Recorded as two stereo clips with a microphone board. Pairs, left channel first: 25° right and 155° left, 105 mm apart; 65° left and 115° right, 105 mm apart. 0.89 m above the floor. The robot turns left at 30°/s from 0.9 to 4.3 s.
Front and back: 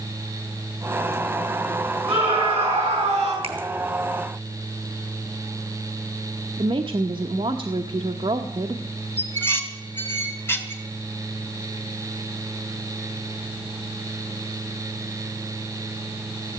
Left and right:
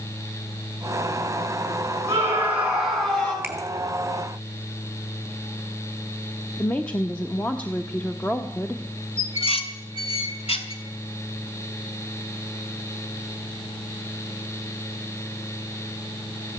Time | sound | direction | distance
2.1 | a scream | 175° right | 7 m
3.4 | a finger snap | 170° left | 3 m
6.6 | a woman speaking | 140° left | 0.9 m
9.2 | dishes clattering | 45° left | 2.0 m